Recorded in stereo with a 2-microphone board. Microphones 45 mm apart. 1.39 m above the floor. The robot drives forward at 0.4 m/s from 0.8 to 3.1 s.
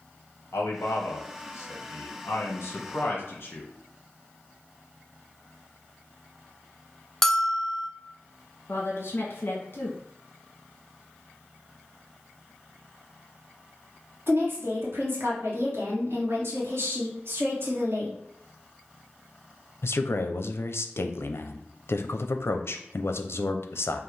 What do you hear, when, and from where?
0.5 s a man speaking: 85° left, 1.2 m; by 3.7 s 50° left (ahead or behind), 1.4 m
7.2 s a bell: 5° left (ahead or behind), 0.5 m
8.7 s a woman speaking: 55° left (ahead or behind), 0.9 m
14.3 s a woman speaking: 55° right (ahead or behind), 1.2 m
19.8 s a man speaking: 65° left (ahead or behind), 0.5 m